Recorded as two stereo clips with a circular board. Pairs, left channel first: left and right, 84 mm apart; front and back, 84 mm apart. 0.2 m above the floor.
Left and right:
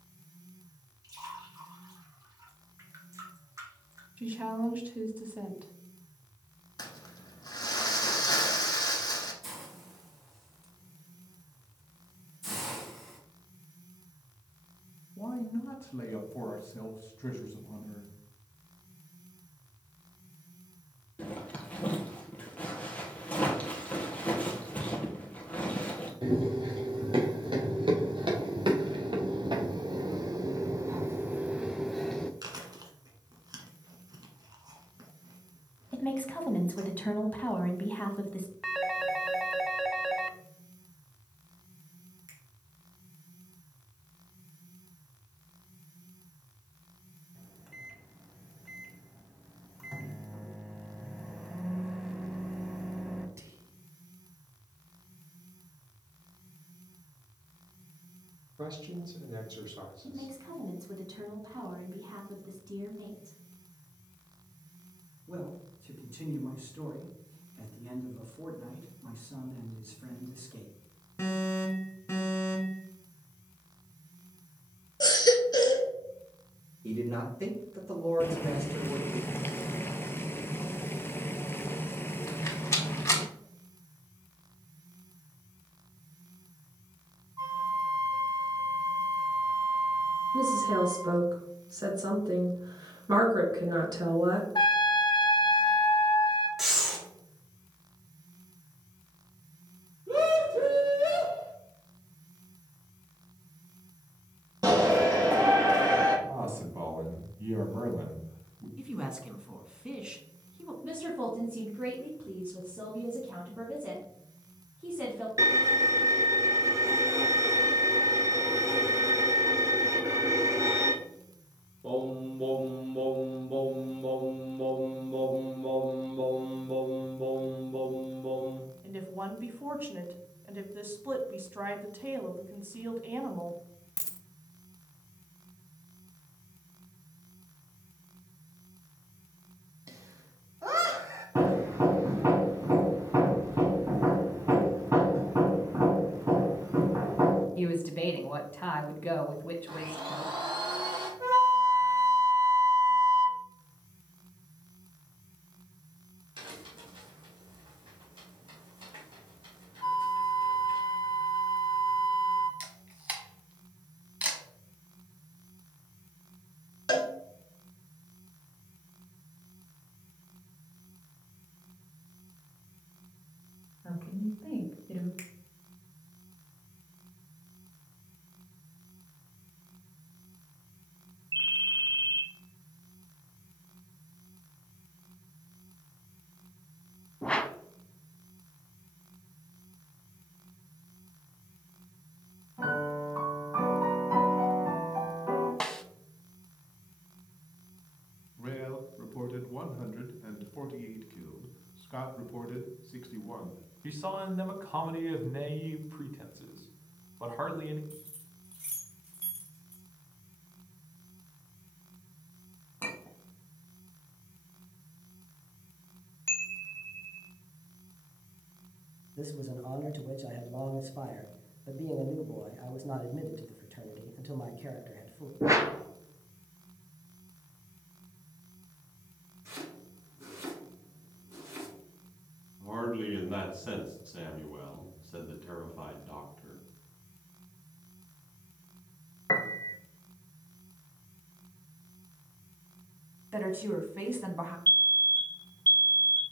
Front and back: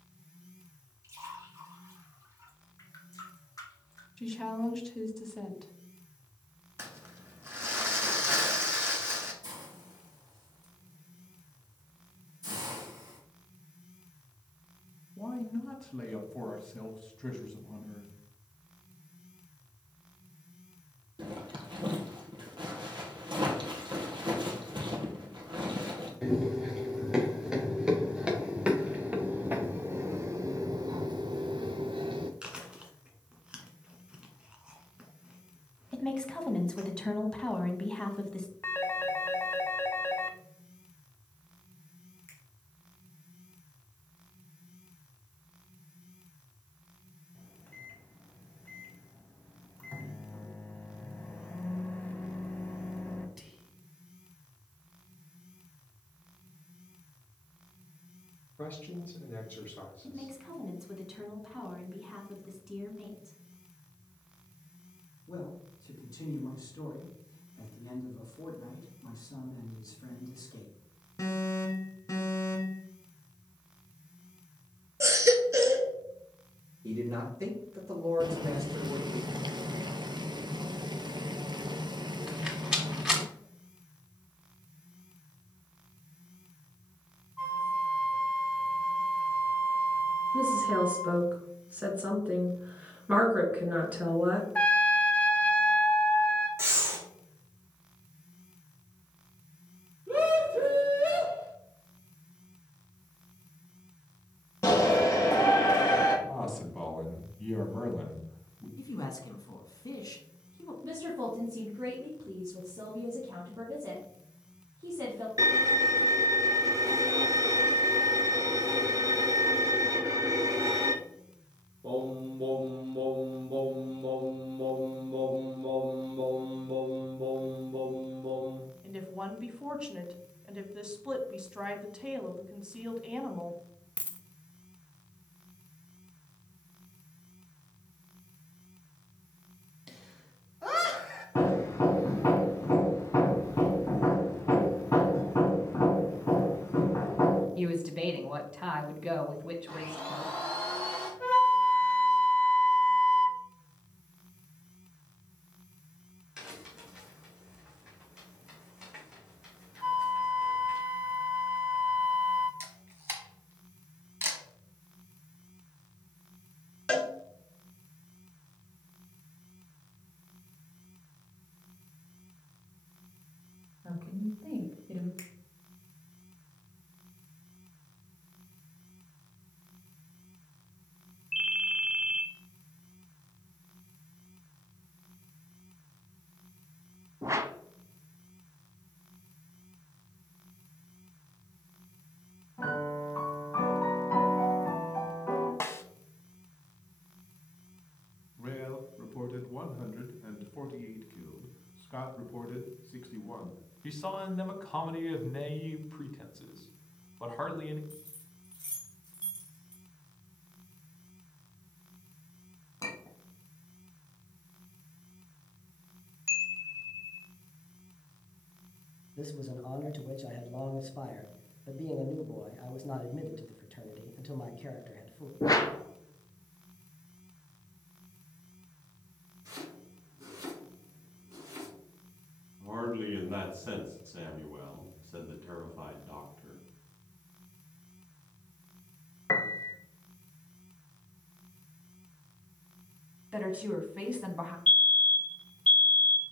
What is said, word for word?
She challenged his dissent. Why not lay up for ourselves treasures upon earth? It makes covenants with eternal power in behalf of this. Questions and exercises. It makes covenants with eternal power in behalf of this dear mate. Well, to continue my story, at the end of a fortnight, my son and his friend escape. He did not think that the Lord's master would be. Missus Hale spoke, said something. Margaret could not tell what. Ah, said Balin, ye are Merlin. If you ask him for fish, he will... Mister Fulton seemed greatly pleased with Sylvia's account of her visit. He said Phil... And if one be fortunate, and if this split bestride the tail of the concealed animal. He was debating what tie would go with which waistcoat. How can you think? It'll... Rail reported one hundred forty-eight killed. Scott reported sixty-one. He saw in them a comedy of naive pretenses, but hardly any... This was an honor to which I had long aspired, but being a new boy, I was not admitted to the fraternity until my character had fully... Hardly in that sense, Samuel, said the terrified doctor. Better to your face than behind.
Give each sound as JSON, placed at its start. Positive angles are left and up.
{"t": 1.0, "sound": "a splash", "azimuth_deg": -130, "distance_m": 4.0}
{"t": 2.8, "sound": "a running tap", "azimuth_deg": -40, "distance_m": 1.9}
{"t": 4.2, "sound": "a woman speaking", "azimuth_deg": -75, "distance_m": 1.0}
{"t": 6.8, "sound": "crumpling", "azimuth_deg": 120, "distance_m": 1.4}
{"t": 9.4, "sound": "a hiss", "azimuth_deg": 180, "distance_m": 2.0}
{"t": 15.2, "sound": "a man speaking", "azimuth_deg": 80, "distance_m": 1.1}
{"t": 21.2, "sound": "a zipper", "azimuth_deg": 165, "distance_m": 1.6}
{"t": 26.2, "sound": "running footsteps", "azimuth_deg": -95, "distance_m": 3.0}
{"t": 32.4, "sound": "chewing", "azimuth_deg": -105, "distance_m": 1.5}
{"t": 35.9, "sound": "a woman speaking", "azimuth_deg": 60, "distance_m": 1.1}
{"t": 38.6, "sound": "a phone ringing", "azimuth_deg": 0, "distance_m": 0.7}
{"t": 42.3, "sound": "a finger snap", "azimuth_deg": -60, "distance_m": 2.5}
{"t": 47.4, "sound": "a microwave", "azimuth_deg": -15, "distance_m": 1.1}
{"t": 53.4, "sound": "whispering", "azimuth_deg": -100, "distance_m": 1.3}
{"t": 58.6, "sound": "a man speaking", "azimuth_deg": -70, "distance_m": 3.5}
{"t": 60.0, "sound": "a woman speaking", "azimuth_deg": -100, "distance_m": 2.0}
{"t": 65.3, "sound": "a man speaking", "azimuth_deg": -35, "distance_m": 3.0}
{"t": 71.2, "sound": "an alarm", "azimuth_deg": 35, "distance_m": 1.4}
{"t": 75.0, "sound": "a baby crying", "azimuth_deg": 125, "distance_m": 1.2}
{"t": 76.8, "sound": "a man speaking", "azimuth_deg": -135, "distance_m": 3.5}
{"t": 78.2, "sound": "boiling", "azimuth_deg": 155, "distance_m": 0.7}
{"t": 82.3, "sound": "a rattle", "azimuth_deg": 105, "distance_m": 1.9}
{"t": 87.4, "sound": "a flute", "azimuth_deg": -95, "distance_m": 1.6}
{"t": 90.3, "sound": "a woman speaking", "azimuth_deg": -115, "distance_m": 2.5}
{"t": 94.5, "sound": "a trumpet", "azimuth_deg": 75, "distance_m": 0.9}
{"t": 96.6, "sound": "breathing", "azimuth_deg": -175, "distance_m": 1.7}
{"t": 100.1, "sound": "a scream", "azimuth_deg": -115, "distance_m": 3.5}
{"t": 104.6, "sound": "a shout", "azimuth_deg": -60, "distance_m": 4.0}
{"t": 106.2, "sound": "a man speaking", "azimuth_deg": -85, "distance_m": 1.8}
{"t": 108.8, "sound": "a man speaking", "azimuth_deg": -15, "distance_m": 1.5}
{"t": 110.8, "sound": "a woman speaking", "azimuth_deg": -150, "distance_m": 1.8}
{"t": 115.4, "sound": "a violin", "azimuth_deg": -140, "distance_m": 1.2}
{"t": 121.8, "sound": "singing", "azimuth_deg": -170, "distance_m": 2.0}
{"t": 128.8, "sound": "a woman speaking", "azimuth_deg": -115, "distance_m": 1.0}
{"t": 134.0, "sound": "a dropped coin", "azimuth_deg": 110, "distance_m": 0.6}
{"t": 139.9, "sound": "laughter", "azimuth_deg": -95, "distance_m": 1.6}
{"t": 141.3, "sound": "hammering", "azimuth_deg": -45, "distance_m": 1.3}
{"t": 147.6, "sound": "a man speaking", "azimuth_deg": 115, "distance_m": 1.1}
{"t": 149.7, "sound": "a blender", "azimuth_deg": -80, "distance_m": 2.5}
{"t": 151.2, "sound": "a flute", "azimuth_deg": -70, "distance_m": 0.7}
{"t": 156.4, "sound": "a crack", "azimuth_deg": -100, "distance_m": 2.5}
{"t": 159.8, "sound": "a flute", "azimuth_deg": 105, "distance_m": 0.7}
{"t": 162.6, "sound": "a camera shutter", "azimuth_deg": -150, "distance_m": 1.4}
{"t": 166.9, "sound": "a cowbell", "azimuth_deg": 75, "distance_m": 1.2}
{"t": 173.8, "sound": "a woman speaking", "azimuth_deg": 150, "distance_m": 2.5}
{"t": 175.2, "sound": "a finger snap", "azimuth_deg": -25, "distance_m": 1.8}
{"t": 181.3, "sound": "a ringtone", "azimuth_deg": -95, "distance_m": 0.8}
{"t": 187.2, "sound": "a whoosh", "azimuth_deg": 160, "distance_m": 0.6}
{"t": 192.6, "sound": "a piano", "azimuth_deg": -50, "distance_m": 2.0}
{"t": 195.6, "sound": "a snare drum", "azimuth_deg": 15, "distance_m": 0.6}
{"t": 198.4, "sound": "a man speaking", "azimuth_deg": 35, "distance_m": 1.2}
{"t": 203.8, "sound": "a man speaking", "azimuth_deg": -70, "distance_m": 1.2}
{"t": 207.9, "sound": "keys jangling", "azimuth_deg": -20, "distance_m": 3.0}
{"t": 212.8, "sound": "a clink", "azimuth_deg": 30, "distance_m": 1.0}
{"t": 216.3, "sound": "a chime", "azimuth_deg": 140, "distance_m": 1.1}
{"t": 219.2, "sound": "a man speaking", "azimuth_deg": -60, "distance_m": 1.1}
{"t": 225.4, "sound": "a whoosh", "azimuth_deg": -40, "distance_m": 0.9}
{"t": 229.4, "sound": "chopping", "azimuth_deg": -140, "distance_m": 3.5}
{"t": 232.6, "sound": "a man speaking", "azimuth_deg": -155, "distance_m": 1.8}
{"t": 239.3, "sound": "a piano", "azimuth_deg": 50, "distance_m": 0.7}
{"t": 243.3, "sound": "a woman speaking", "azimuth_deg": -125, "distance_m": 1.5}
{"t": 244.7, "sound": "a fire alarm", "azimuth_deg": 60, "distance_m": 2.0}